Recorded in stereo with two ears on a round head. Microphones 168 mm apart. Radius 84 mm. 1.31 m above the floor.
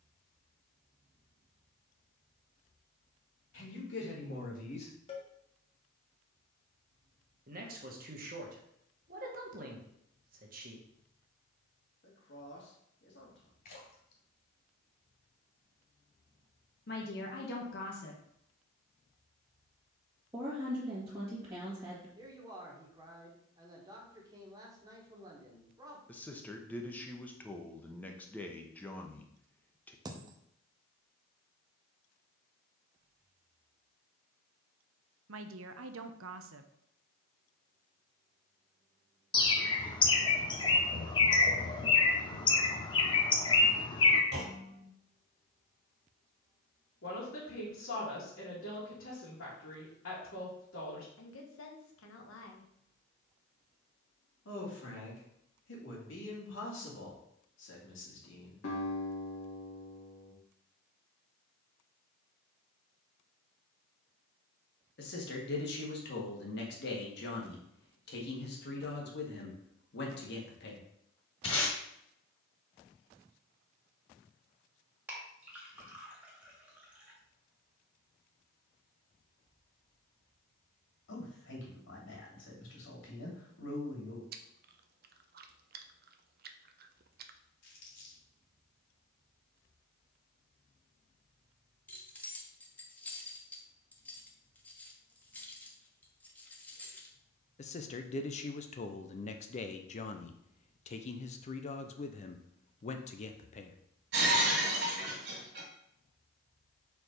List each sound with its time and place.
3.5 s a man speaking: 75° left (ahead or behind), 3 m; by 5.0 s 25° left (ahead or behind), 1.7 m
5.1 s a cowbell: 30° left (ahead or behind), 1.5 m
7.5 s a man speaking: 45° right (ahead or behind), 1.4 m
12.0 s a man speaking: 65° left (ahead or behind), 2.5 m
13.7 s a splash: 45° left (ahead or behind), 3 m
16.9 s a woman speaking: 55° left (ahead or behind), 1.1 m
20.3 s a woman speaking: 15° right (ahead or behind), 1.9 m
22.2 s a man speaking: 20° right (ahead or behind), 1.4 m
26.1 s a man speaking: 10° left (ahead or behind), 0.8 m
30.1 s a dropped coin: 20° right (ahead or behind), 0.7 m
35.3 s a woman speaking: 75° right (ahead or behind), 0.7 m
39.3 s a bird: 25° left (ahead or behind), 0.9 m
44.3 s a clunk: 55° right (ahead or behind), 2 m
47.0 s a woman speaking: 75° left (ahead or behind), 2.5 m
51.2 s a woman speaking: 80° left, 1.5 m
54.5 s a man speaking: 70° left (ahead or behind), 2.5 m
58.6 s a guitar: 70° left (ahead or behind), 2.5 m
65.0 s a man speaking: 60° left (ahead or behind), 1.8 m
71.4 s tape being pulled: 30° left (ahead or behind), 1.6 m
75.1 s a clink: 10° right (ahead or behind), 2.5 m
81.1 s a man speaking: 65° left (ahead or behind), 3 m
84.3 s chewing: 50° right (ahead or behind), 0.6 m
87.6 s crumpling: 65° left (ahead or behind), 3 m
91.9 s keys jangling: 10° left (ahead or behind), 1.1 m
97.6 s a man speaking: 35° left (ahead or behind), 0.6 m
104.1 s breaking glass: 60° right (ahead or behind), 2 m